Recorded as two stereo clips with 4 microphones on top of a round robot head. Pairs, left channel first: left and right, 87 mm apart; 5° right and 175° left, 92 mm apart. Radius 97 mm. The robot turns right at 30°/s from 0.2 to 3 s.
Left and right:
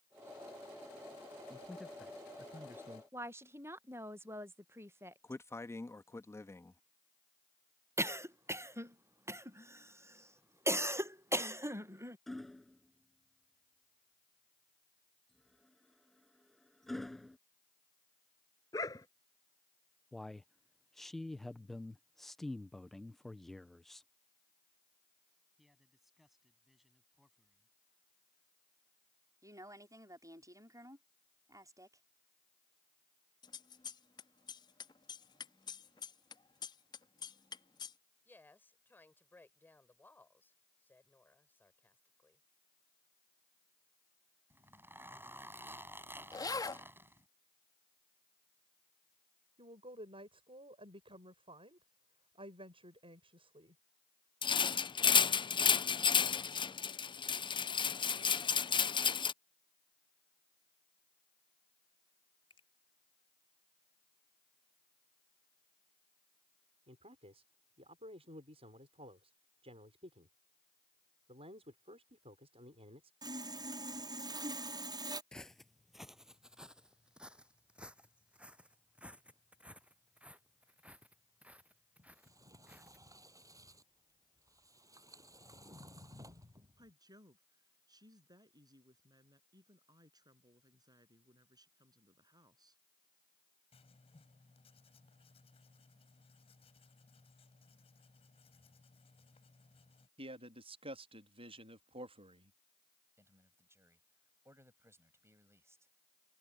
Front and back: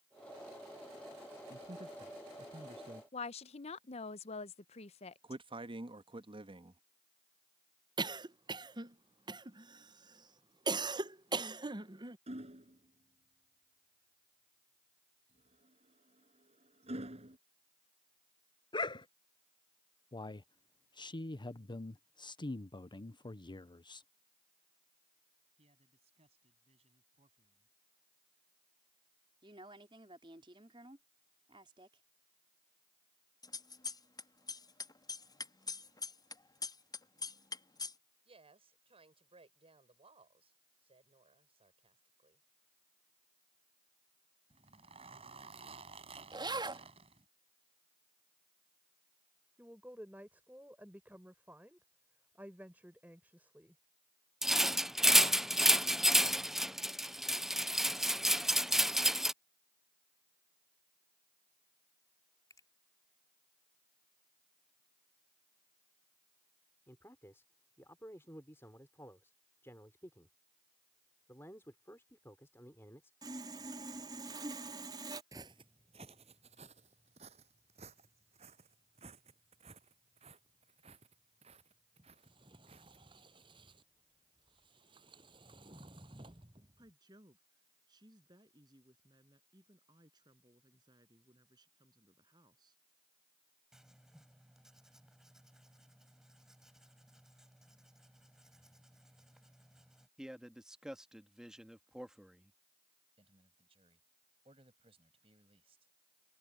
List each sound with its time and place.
1.5 s a man speaking: 165° left; by 3.0 s 150° right
3.1 s a woman speaking: 20° right
5.2 s a man speaking: 150° left
8.0 s a cough: 145° right
12.3 s hammering: 175° left
18.7 s a dog barking: 30° left
20.1 s a man speaking: 5° left
25.6 s a man speaking: straight behind
29.4 s a woman speaking: 140° right
33.4 s scissors: 40° left
38.2 s a woman speaking: 155° left
44.5 s a zipper: 155° right
46.3 s a zipper: 135° left
49.6 s a woman speaking: 110° right
54.4 s a rattle: 90° left
62.5 s a finger snap: 45° left
66.9 s a man speaking: 75° right
73.2 s sawing: 130° right
75.3 s footsteps: 160° left; by 83.0 s 165° right
82.0 s a sliding door: 140° right
86.8 s a woman speaking: 135° right
93.7 s writing: 90° left
100.2 s a man speaking: 100° right
103.2 s a man speaking: 150° right